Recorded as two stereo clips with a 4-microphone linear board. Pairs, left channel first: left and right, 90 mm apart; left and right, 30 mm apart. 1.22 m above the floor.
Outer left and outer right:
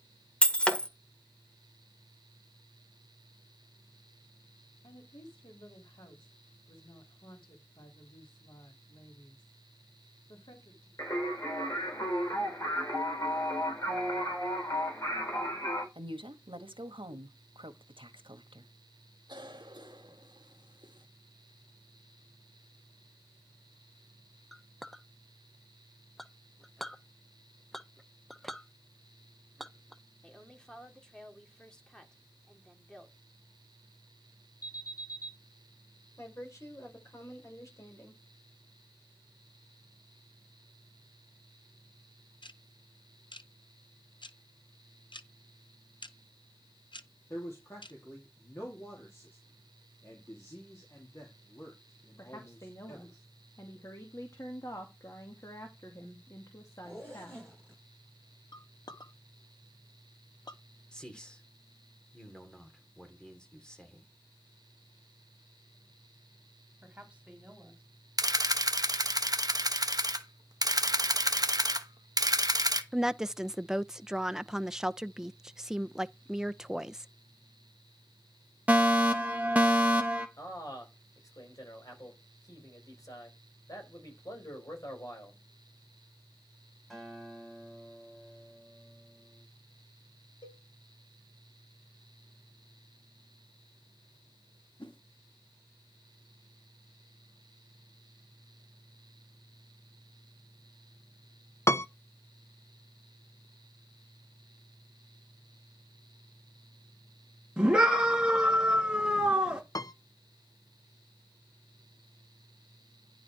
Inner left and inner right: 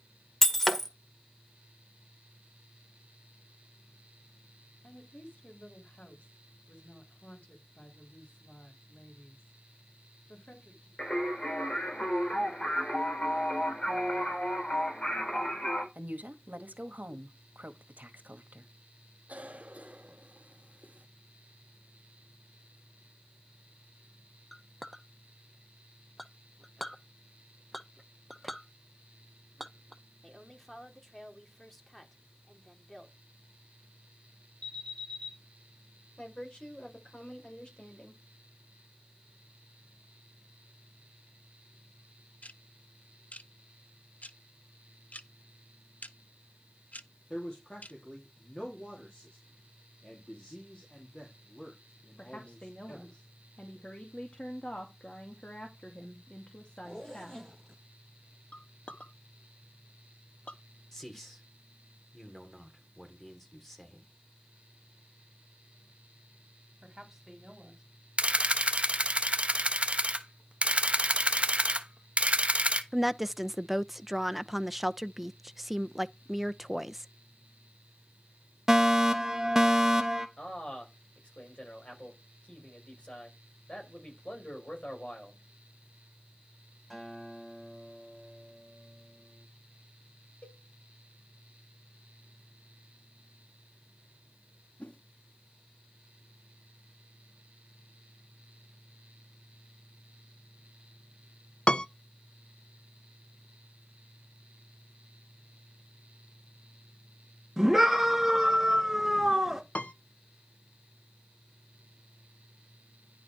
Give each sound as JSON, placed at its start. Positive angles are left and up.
{"t": 0.4, "sound": "breaking glass", "side_deg": 15, "distance_m": 1.6}
{"t": 4.8, "sound": "a woman speaking", "side_deg": 75, "distance_m": 2.5}
{"t": 11.0, "sound": "singing", "side_deg": 40, "distance_m": 4.0}
{"t": 15.9, "sound": "a woman speaking", "side_deg": -85, "distance_m": 1.6}
{"t": 19.3, "sound": "a cough", "side_deg": -60, "distance_m": 2.0}
{"t": 24.5, "sound": "a clink", "side_deg": 0, "distance_m": 0.7}
{"t": 30.2, "sound": "a woman speaking", "side_deg": 10, "distance_m": 2.5}
{"t": 34.6, "sound": "an alarm", "side_deg": 45, "distance_m": 6.0}
{"t": 36.2, "sound": "a woman speaking", "side_deg": 35, "distance_m": 5.0}
{"t": 42.4, "sound": "ticking", "side_deg": 65, "distance_m": 0.7}
{"t": 47.3, "sound": "a man speaking", "side_deg": 35, "distance_m": 3.0}
{"t": 52.2, "sound": "a woman speaking", "side_deg": 40, "distance_m": 2.0}
{"t": 56.8, "sound": "a zipper", "side_deg": 25, "distance_m": 9.0}
{"t": 58.5, "sound": "a clink", "side_deg": 55, "distance_m": 1.2}
{"t": 60.9, "sound": "a man speaking", "side_deg": 10, "distance_m": 3.5}
{"t": 66.8, "sound": "a woman speaking", "side_deg": -15, "distance_m": 3.5}
{"t": 68.2, "sound": "a camera shutter", "side_deg": -50, "distance_m": 1.1}
{"t": 72.9, "sound": "a woman speaking", "side_deg": -5, "distance_m": 0.5}
{"t": 78.7, "sound": "a fire alarm", "side_deg": -15, "distance_m": 1.8}
{"t": 80.4, "sound": "a man speaking", "side_deg": 45, "distance_m": 4.5}
{"t": 86.9, "sound": "a guitar", "side_deg": 5, "distance_m": 6.5}
{"t": 90.4, "sound": "a cowbell", "side_deg": 65, "distance_m": 1.5}
{"t": 94.8, "sound": "a whoosh", "side_deg": 65, "distance_m": 1.7}
{"t": 101.7, "sound": "a piano", "side_deg": 35, "distance_m": 0.5}
{"t": 107.6, "sound": "a scream", "side_deg": -10, "distance_m": 2.5}
{"t": 109.8, "sound": "a piano", "side_deg": 45, "distance_m": 0.7}